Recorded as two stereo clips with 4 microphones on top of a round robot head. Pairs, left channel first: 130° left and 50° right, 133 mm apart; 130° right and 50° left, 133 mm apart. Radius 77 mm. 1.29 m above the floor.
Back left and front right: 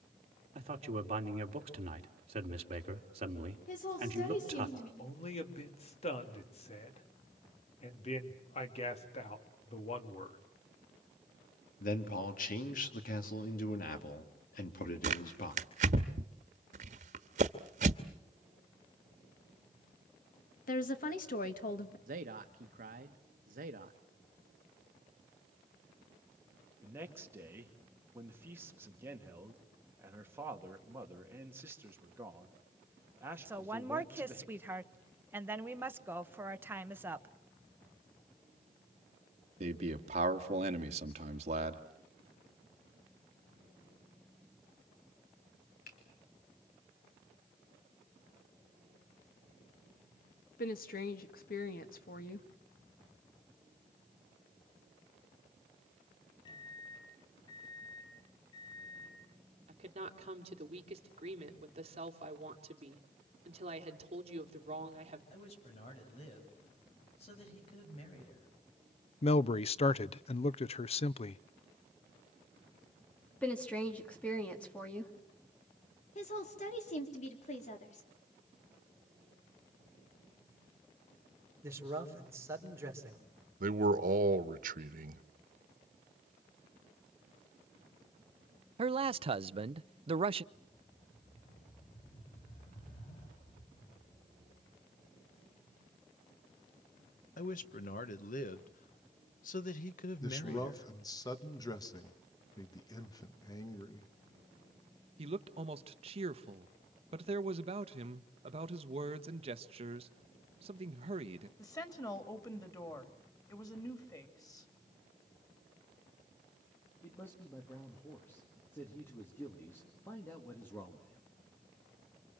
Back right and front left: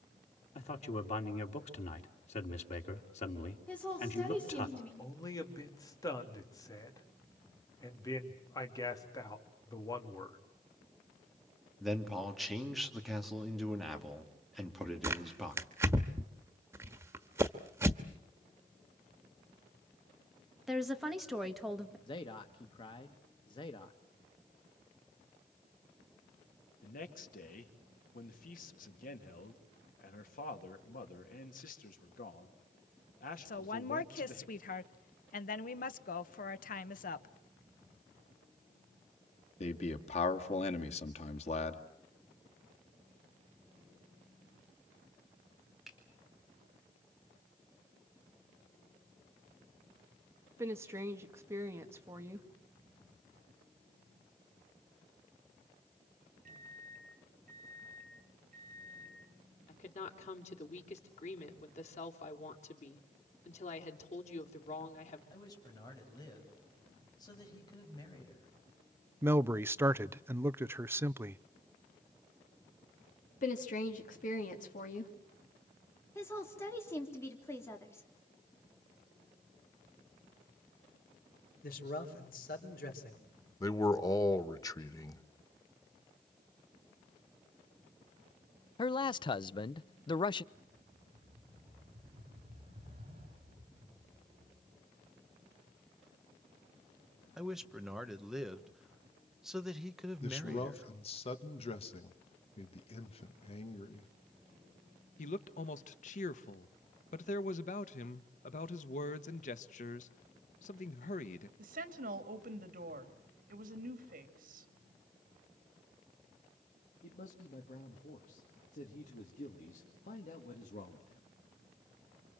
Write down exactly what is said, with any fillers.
"I thought you were binding your books to night," said Miss Baker, suddenly, "and you look tough." "Only a bit stunned," it said. And then I gasped out the one word. Then Paul changed the castle into an apple and put it in his pocket. There is a funny story told of Zadok, he cried. Zadok. The next day, when the feast was again held, and her father, mother, and sisters were gone, Ashton So one more kiss, sweetheart, and then we must go, for our time is up. They'd be a powerful enemy sometimes, lad. It's been a strange experience for you. I could not come to the weakest agreement with the self I want to be, until I had told you of the wrong I have. I wish Bernard had lived, so that he could have married her. Melbury started and looked at her simply. It's been a strange experience for you. His whole study seems to be to please others. This rough and sudden dressing. They were all retreating. Her last husband, the Russian... I wish Bernard had lived, so that he could have married her. This rough and sudden dressing made the infant angry. He looked almost cheerful, but there was about him, about his words and gestures, something hurried. The sentinel opened the door. It was a new face. It must be my brown horse, said he to his gillies. Find out what is wrong with him.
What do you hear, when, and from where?
0.6 s a man speaking: 95° right, 3 m
3.7 s a woman speaking: 150° left, 5 m
5.0 s a man speaking: 170° left, 3 m
11.8 s a man speaking: 140° left, 3 m
15.0 s tearing paper: 20° right, 1.1 m
20.7 s a woman speaking: 140° left, 2 m
22.1 s a man speaking: 75° right, 1.2 m
26.8 s a man speaking: 125° right, 2.5 m
33.5 s a woman speaking: 125° right, 1.3 m
39.6 s a man speaking: 90° right, 2 m
45.9 s a finger snap: 140° left, 4.5 m
50.6 s a woman speaking: 120° left, 1.7 m
56.5 s a microwave: 75° left, 6.5 m
59.7 s a woman speaking: 95° right, 3 m
65.3 s a man speaking: 170° left, 7 m
69.2 s a man speaking: 120° left, 0.6 m
73.4 s a woman speaking: 150° right, 2.5 m
76.2 s a woman speaking: 160° left, 3.5 m
81.6 s a man speaking: 120° right, 4 m
83.6 s a man speaking: 65° right, 1.6 m
88.8 s a man speaking: 85° right, 0.6 m
90.5 s a rattle: 95° left, 9 m
97.4 s a man speaking: 140° left, 1.4 m
100.2 s a man speaking: 170° right, 1.9 m
105.2 s a man speaking: 95° right, 1.0 m
111.6 s a woman speaking: 65° left, 3 m
117.0 s a man speaking: 155° right, 2 m